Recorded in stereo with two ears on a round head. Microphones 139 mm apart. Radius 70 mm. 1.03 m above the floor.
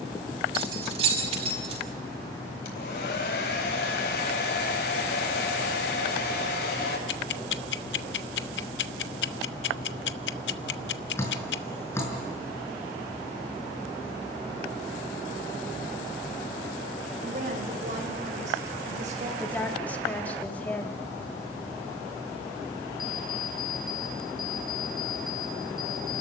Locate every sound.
0.5 s keys jangling: 40° right (ahead or behind), 6 m
2.6 s a hair dryer: 70° left (ahead or behind), 4 m
7.1 s ticking: 85° left, 0.8 m
11.2 s dripping: 15° left (ahead or behind), 5.5 m
17.2 s a woman speaking: 55° right (ahead or behind), 6 m
19.4 s a woman speaking: 10° left (ahead or behind), 2.5 m
23.0 s an alarm clock: 30° left (ahead or behind), 5 m